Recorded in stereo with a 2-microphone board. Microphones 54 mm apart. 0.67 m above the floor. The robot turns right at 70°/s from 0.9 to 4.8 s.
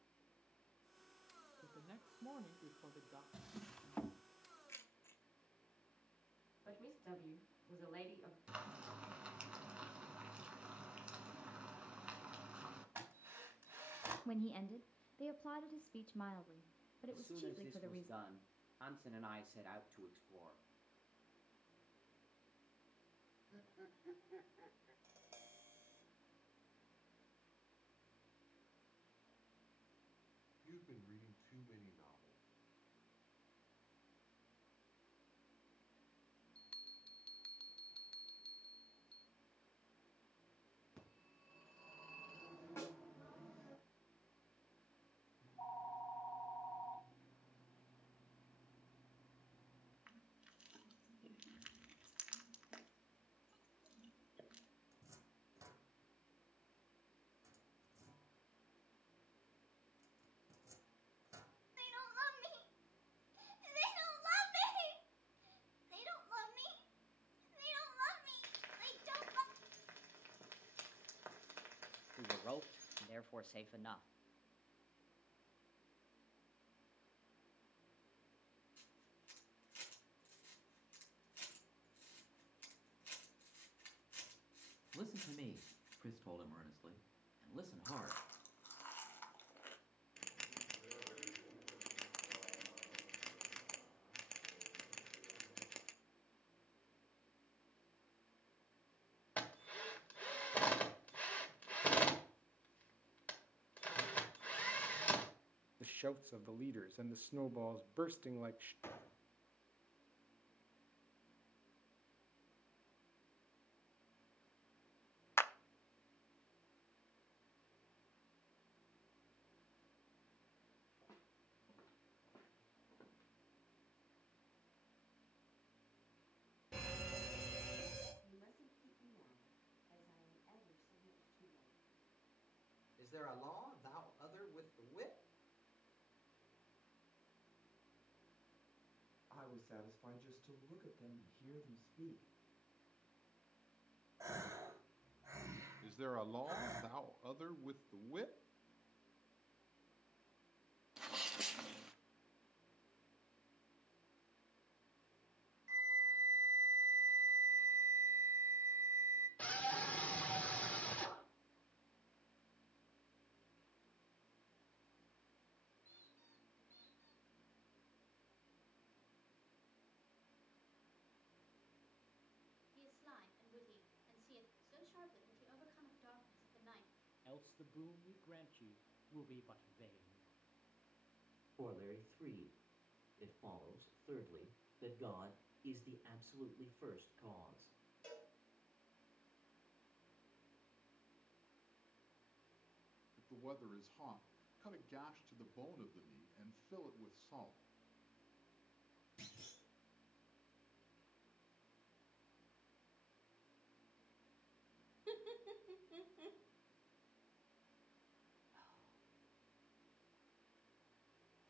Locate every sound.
1.6 s a woman speaking: 170° left, 0.7 m; by 3.2 s 80° right, 0.7 m
3.3 s a drawer: 20° right, 0.7 m; by 4.2 s 45° left, 0.7 m
4.7 s keys jangling: 55° left (ahead or behind), 0.9 m; by 5.2 s 50° left (ahead or behind), 0.9 m
6.7 s a woman speaking: 25° left (ahead or behind), 5 m
8.5 s frying: 20° right (ahead or behind), 1.4 m
12.9 s a drill: 40° right (ahead or behind), 3 m
14.2 s a woman speaking: 25° left (ahead or behind), 0.7 m
17.1 s a man speaking: 25° right (ahead or behind), 1.0 m
23.5 s laughter: 10° right (ahead or behind), 1.7 m
25.0 s tapping: 50° right (ahead or behind), 1.7 m
30.6 s a man speaking: 55° left (ahead or behind), 1.8 m
36.5 s a bell: 20° left (ahead or behind), 0.7 m
41.0 s a phone ringing: 20° left (ahead or behind), 4.5 m
42.8 s a snare drum: 50° left (ahead or behind), 4.5 m
45.4 s a phone ringing: 90° left, 2.5 m
50.1 s crushing: 20° right (ahead or behind), 1.1 m
54.9 s a cupboard door: 80° right, 1.6 m
61.8 s crying: 40° right (ahead or behind), 1.3 m
68.4 s frying: 45° right (ahead or behind), 2 m
72.2 s a man speaking: 20° left (ahead or behind), 0.6 m
78.8 s a camera shutter: 35° left (ahead or behind), 5 m
84.9 s a man speaking: 5° right (ahead or behind), 1.2 m
87.8 s chewing: 40° left (ahead or behind), 1.0 m
90.2 s a bell: 15° left (ahead or behind), 0.8 m
99.4 s a drill: 30° left (ahead or behind), 1.7 m
105.8 s a man speaking: 35° right (ahead or behind), 0.6 m
108.8 s a gunshot: 50° left (ahead or behind), 0.7 m
115.4 s a clap: 50° left (ahead or behind), 0.5 m
121.0 s footsteps: 70° left (ahead or behind), 4 m; by 123.3 s 80° left, 3.5 m
126.7 s a fire alarm: 5° left (ahead or behind), 4 m
128.2 s a woman speaking: 55° left (ahead or behind), 4.5 m
133.0 s a man speaking: 70° left (ahead or behind), 2.5 m
139.3 s a woman speaking: 20° left (ahead or behind), 3 m
144.2 s a gasp: 70° right (ahead or behind), 2.5 m
145.8 s a man speaking: 20° right (ahead or behind), 0.6 m
151.0 s a sneeze: 10° right (ahead or behind), 1.2 m
155.7 s a flute: 70° right (ahead or behind), 0.8 m
159.4 s a scream: 25° left (ahead or behind), 1.6 m
165.8 s a squeak: 55° left (ahead or behind), 3.5 m
172.8 s a woman speaking: 5° right (ahead or behind), 3.5 m
177.2 s a man speaking: 30° left (ahead or behind), 0.7 m
181.6 s a man speaking: 50° right (ahead or behind), 1.4 m
188.0 s a cowbell: 25° left (ahead or behind), 6 m
193.2 s a man speaking: 10° left (ahead or behind), 1.1 m
199.2 s a clunk: 20° left (ahead or behind), 5 m
205.1 s laughter: 25° right (ahead or behind), 2.0 m
208.5 s whispering: 40° right (ahead or behind), 1.6 m